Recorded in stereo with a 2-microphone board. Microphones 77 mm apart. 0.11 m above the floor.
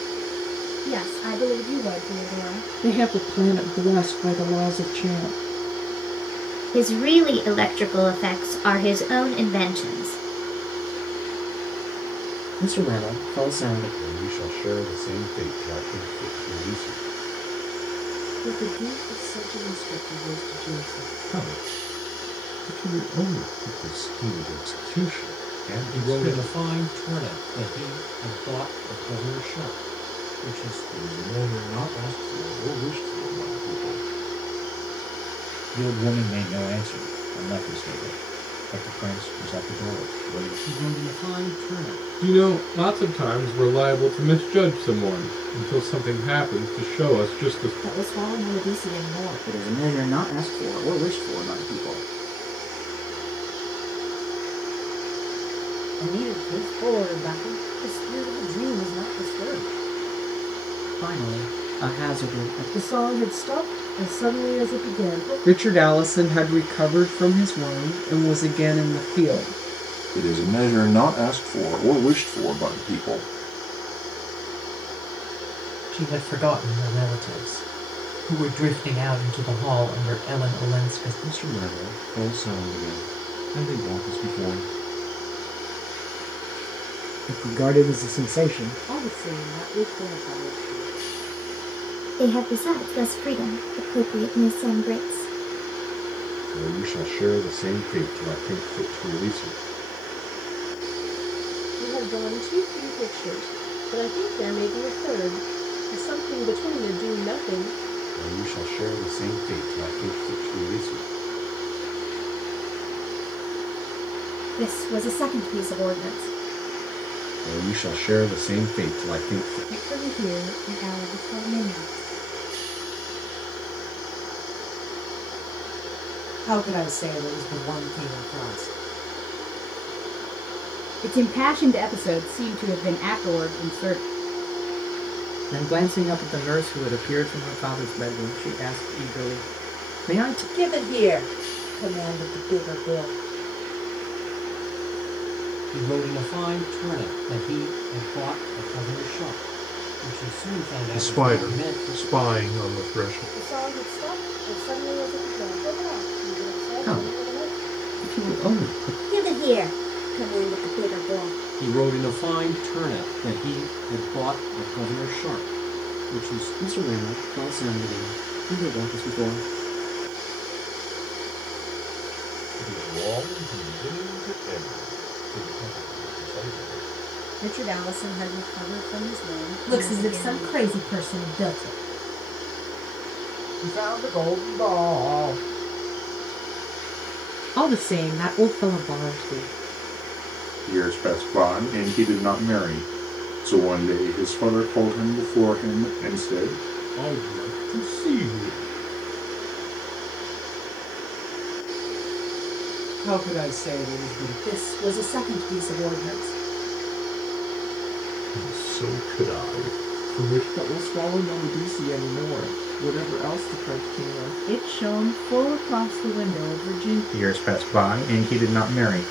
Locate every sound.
0.8 s a woman speaking: 35° left (ahead or behind), 2 m
2.8 s a woman speaking: 15° left (ahead or behind), 1.5 m
6.7 s a woman speaking: 15° left (ahead or behind), 1.2 m
12.6 s a man speaking: 30° left (ahead or behind), 1.9 m
14.0 s a man speaking: 20° right (ahead or behind), 2.5 m
18.4 s a woman speaking: 10° left (ahead or behind), 1.1 m
21.3 s a man speaking: 5° right (ahead or behind), 1.5 m
25.9 s a man speaking: 5° right (ahead or behind), 2 m
30.9 s a man speaking: 30° right (ahead or behind), 2.5 m
35.7 s a man speaking: 10° left (ahead or behind), 1.7 m
40.7 s a man speaking: 15° right (ahead or behind), 1.5 m
42.2 s a man speaking: 10° right (ahead or behind), 1.5 m
47.8 s a woman speaking: 30° left (ahead or behind), 2.5 m
49.5 s a man speaking: 25° right (ahead or behind), 1.5 m
56.0 s a man speaking: 10° left (ahead or behind), 1.8 m
61.0 s a woman speaking: 10° left (ahead or behind), 1.6 m
62.7 s a woman speaking: 5° right (ahead or behind), 1.4 m
65.5 s a woman speaking: 5° right (ahead or behind), 1.4 m
70.2 s a man speaking: 40° left (ahead or behind), 1.4 m
75.9 s a woman speaking: 25° right (ahead or behind), 2.5 m
81.2 s a man speaking: 20° left (ahead or behind), 1.2 m
87.3 s a man speaking: 25° right (ahead or behind), 1.4 m
88.9 s a woman speaking: 20° right (ahead or behind), 1.7 m
92.2 s a woman speaking: 20° left (ahead or behind), 1.4 m
96.5 s a man speaking: 10° right (ahead or behind), 1.4 m
101.8 s a woman speaking: 40° left (ahead or behind), 1.6 m
108.2 s a man speaking: 20° left (ahead or behind), 2.5 m
114.6 s a woman speaking: 20° left (ahead or behind), 1.1 m
117.5 s a man speaking: 15° right (ahead or behind), 1.6 m
119.7 s a woman speaking: centre (ahead or behind), 1.6 m
126.5 s a woman speaking: 50° left (ahead or behind), 1.6 m
131.0 s a woman speaking: 25° right (ahead or behind), 1.9 m
135.5 s a man speaking: 20° left (ahead or behind), 1.2 m
140.5 s a woman speaking: 30° left (ahead or behind), 2.5 m
145.7 s a man speaking: 15° right (ahead or behind), 2.5 m
150.9 s a man speaking: 10° right (ahead or behind), 1.2 m
153.3 s a woman speaking: 25° right (ahead or behind), 2.5 m
156.8 s a man speaking: 25° right (ahead or behind), 1.1 m
159.1 s a woman speaking: 30° right (ahead or behind), 1.5 m
161.6 s a man speaking: 25° left (ahead or behind), 1.2 m
166.6 s a man speaking: 15° right (ahead or behind), 2 m
172.6 s a man speaking: 25° right (ahead or behind), 2.5 m
177.4 s a woman speaking: 40° right (ahead or behind), 2 m
179.7 s a woman speaking: 25° right (ahead or behind), 2.5 m
183.6 s a man speaking: 45° right (ahead or behind), 2 m
187.6 s a woman speaking: 15° left (ahead or behind), 1.6 m
190.7 s a man speaking: 25° right (ahead or behind), 1.9 m
197.0 s a man speaking: 15° right (ahead or behind), 1.1 m
203.0 s a woman speaking: centre (ahead or behind), 1.9 m
204.4 s a woman speaking: 25° right (ahead or behind), 1.6 m
208.3 s a man speaking: 30° left (ahead or behind), 1.9 m
210.6 s a woman speaking: 15° left (ahead or behind), 1.2 m
214.5 s a woman speaking: 20° left (ahead or behind), 1.1 m
217.1 s a man speaking: 5° left (ahead or behind), 1.3 m